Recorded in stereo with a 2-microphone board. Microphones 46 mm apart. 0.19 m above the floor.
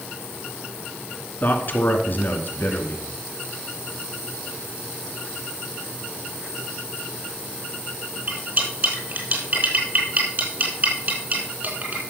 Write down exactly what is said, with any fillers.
Doc tore up his notes bitterly.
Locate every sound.
1.4 s a man speaking: 45° left (ahead or behind), 2.5 m
8.3 s cutlery clinking: 40° right (ahead or behind), 3.5 m